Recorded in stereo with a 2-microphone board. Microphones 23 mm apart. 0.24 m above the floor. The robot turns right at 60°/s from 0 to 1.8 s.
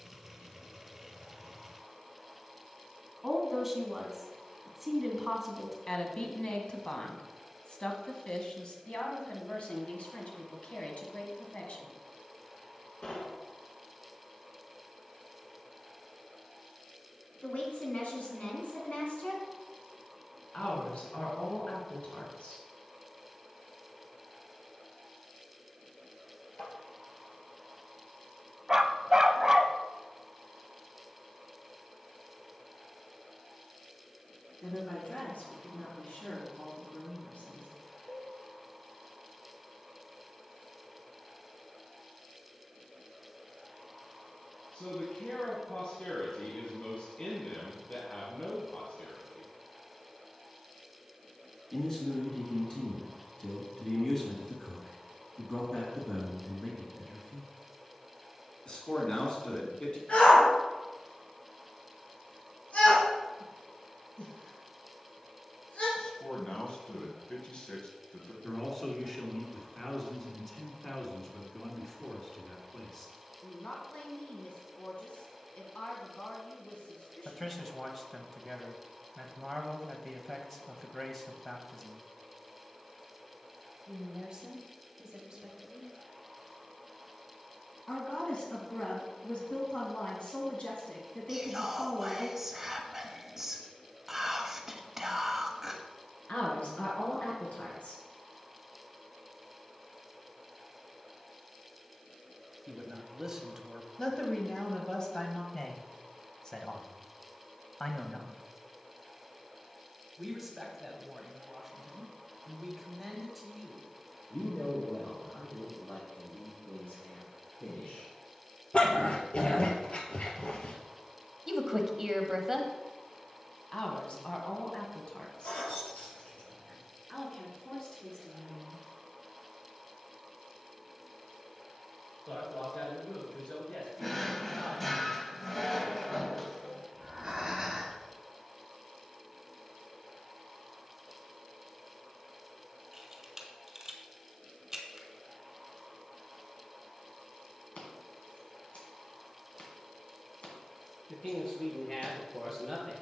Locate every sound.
3.2 s a woman speaking: 5° right (ahead or behind), 2.5 m
5.9 s a woman speaking: 35° left (ahead or behind), 1.3 m
8.8 s a woman speaking: 50° left (ahead or behind), 1.6 m
13.0 s knocking: 50° left (ahead or behind), 1.9 m
17.4 s a woman speaking: 60° left (ahead or behind), 2.5 m
20.5 s a woman speaking: 55° left (ahead or behind), 3 m
26.6 s tapping: 80° left, 3 m
28.7 s a dog barking: 25° right (ahead or behind), 0.5 m
34.6 s a woman speaking: 75° left (ahead or behind), 4 m
38.1 s a cowbell: 75° left (ahead or behind), 2.5 m
44.7 s a man speaking: 50° left (ahead or behind), 2.0 m
51.7 s a man speaking: 25° left (ahead or behind), 2 m
58.6 s a man speaking: 40° left (ahead or behind), 2.5 m
60.1 s a shout: 65° left (ahead or behind), 3 m
66.0 s a man speaking: 30° left (ahead or behind), 1.4 m
68.4 s a man speaking: 15° left (ahead or behind), 2 m
73.4 s a woman speaking: 50° left (ahead or behind), 2.5 m
77.2 s a man speaking: 5° left (ahead or behind), 1.0 m
83.9 s a woman speaking: 25° right (ahead or behind), 1.7 m
87.9 s a woman speaking: 45° left (ahead or behind), 2.5 m
91.3 s whispering: 15° right (ahead or behind), 1.0 m
96.3 s a woman speaking: 70° left (ahead or behind), 3 m
102.7 s a man speaking: 25° right (ahead or behind), 1.1 m
104.0 s a woman speaking: 25° left (ahead or behind), 1.7 m
105.5 s a man speaking: 25° left (ahead or behind), 1.1 m
110.2 s a man speaking: centre (ahead or behind), 1.7 m
114.3 s a man speaking: 65° left (ahead or behind), 4 m
118.7 s a dog barking: 45° left (ahead or behind), 1.4 m
121.5 s a woman speaking: 20° right (ahead or behind), 0.9 m
123.7 s a woman speaking: 40° left (ahead or behind), 1.8 m
125.4 s keys jangling: 60° left (ahead or behind), 4 m
127.1 s a woman speaking: 25° left (ahead or behind), 2.5 m
132.3 s a man speaking: 50° left (ahead or behind), 3 m
134.0 s a drawer: 5° left (ahead or behind), 0.7 m
136.9 s breathing: 20° right (ahead or behind), 1.8 m
142.9 s a camera shutter: 15° right (ahead or behind), 1.3 m
147.8 s scissors: 50° left (ahead or behind), 2.5 m
151.1 s a man speaking: 30° left (ahead or behind), 4 m